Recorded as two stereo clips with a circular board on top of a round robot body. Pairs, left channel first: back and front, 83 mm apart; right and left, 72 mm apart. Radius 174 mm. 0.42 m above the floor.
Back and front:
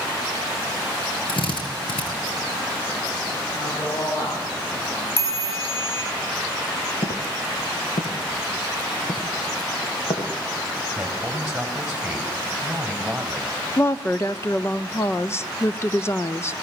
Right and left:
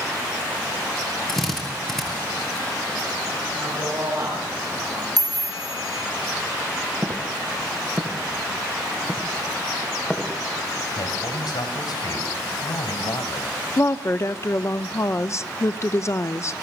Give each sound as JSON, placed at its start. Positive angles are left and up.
{"t": 1.3, "sound": "a drill", "azimuth_deg": -175, "distance_m": 4.5}
{"t": 3.6, "sound": "a man speaking", "azimuth_deg": 140, "distance_m": 6.0}
{"t": 5.2, "sound": "a chime", "azimuth_deg": 115, "distance_m": 3.0}
{"t": 7.0, "sound": "footsteps", "azimuth_deg": 155, "distance_m": 3.5}
{"t": 10.9, "sound": "a man speaking", "azimuth_deg": -80, "distance_m": 4.0}
{"t": 13.8, "sound": "a woman speaking", "azimuth_deg": -130, "distance_m": 1.1}